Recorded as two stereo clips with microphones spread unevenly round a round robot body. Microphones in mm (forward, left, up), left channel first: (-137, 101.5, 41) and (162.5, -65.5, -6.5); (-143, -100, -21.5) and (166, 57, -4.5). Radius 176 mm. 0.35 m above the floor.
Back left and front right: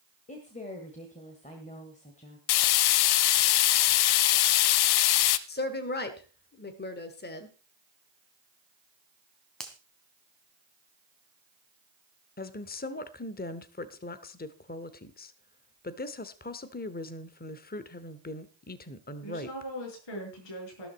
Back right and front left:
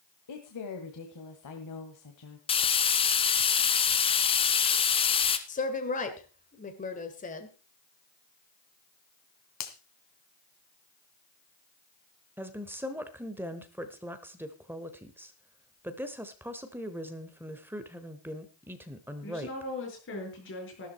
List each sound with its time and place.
0.3 s a woman speaking: 135° right, 1.8 m
2.5 s frying: 130° left, 0.9 m
5.5 s a woman speaking: 175° right, 1.6 m
9.6 s a finger snap: 120° right, 2.5 m
12.4 s a woman speaking: 110° left, 1.1 m
19.2 s a woman speaking: 150° left, 6.5 m